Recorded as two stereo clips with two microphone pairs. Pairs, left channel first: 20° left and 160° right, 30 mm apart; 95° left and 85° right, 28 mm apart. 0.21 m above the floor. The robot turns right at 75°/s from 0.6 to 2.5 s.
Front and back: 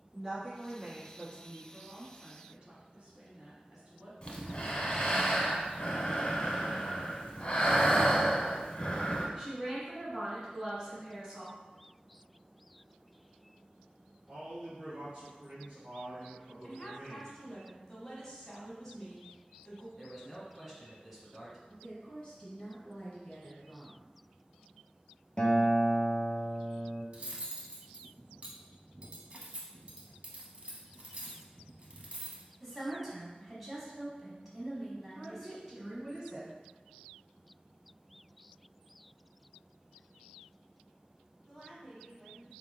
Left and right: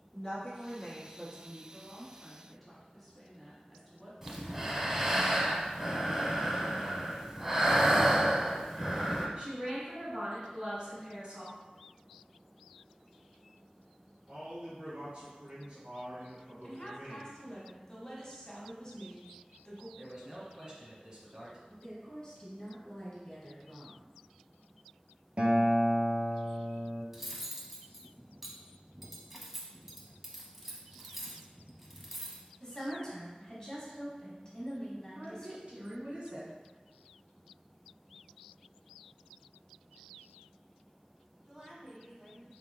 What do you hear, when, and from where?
0.1 s a woman speaking: 90° left, 1.5 m; by 1.6 s 165° left, 1.5 m
1.7 s a woman speaking: 120° left, 1.3 m; by 4.1 s 175° left, 1.3 m
4.2 s breathing: 25° right, 0.7 m
9.4 s a woman speaking: 115° right, 1.9 m
14.3 s a man speaking: 105° right, 1.8 m
16.6 s a woman speaking: 75° left, 1.2 m
20.0 s a man speaking: 80° right, 1.3 m
21.7 s a woman speaking: 55° left, 1.6 m
25.4 s a guitar: 45° right, 0.6 m
27.1 s cutlery clinking: 165° right, 0.6 m
32.6 s a woman speaking: 110° left, 1.2 m
35.1 s a woman speaking: 95° right, 1.8 m
41.5 s a woman speaking: 125° right, 1.6 m